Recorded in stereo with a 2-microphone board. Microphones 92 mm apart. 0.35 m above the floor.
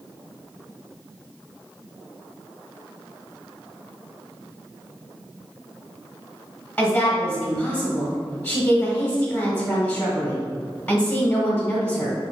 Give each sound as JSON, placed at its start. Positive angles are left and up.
{"t": 6.8, "sound": "a woman speaking", "side_deg": 15, "distance_m": 1.5}